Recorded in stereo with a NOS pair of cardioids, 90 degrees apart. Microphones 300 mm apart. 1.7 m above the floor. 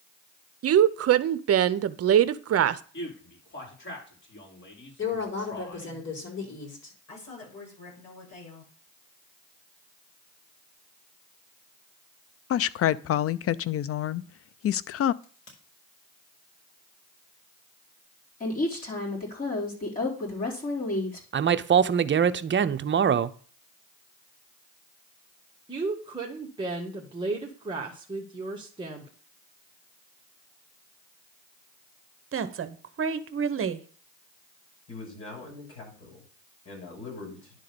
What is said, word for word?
You couldn't bend a blade of grass. You can be quite attractive to young ladies There were who a lot of try. representatives from the East. I saw that words were of no avail. Hush, cried Polly, catching his arm. He's come. And each time at the close, the oak with rustling leaves. I might fall from the garret again tomorrow. You couldn't bend a blade of grass with your stem. That's a great relief. He was now in the capital and at liberty to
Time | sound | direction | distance
0.6 | a woman speaking | 55° right | 0.7 m
2.9 | a man speaking | 35° left | 5.5 m
5.0 | a woman speaking | 40° left | 4.5 m
7.1 | a woman speaking | 55° left | 8.5 m
12.5 | a woman speaking | 55° left | 0.5 m
15.2 | a crack | 45° left | 5 m
18.4 | a woman speaking | 30° left | 4 m
21.3 | a man speaking | 40° right | 0.7 m
25.7 | a woman speaking | 15° right | 1.6 m
32.3 | a woman speaking | 45° right | 1.1 m
34.9 | a man speaking | 50° left | 7 m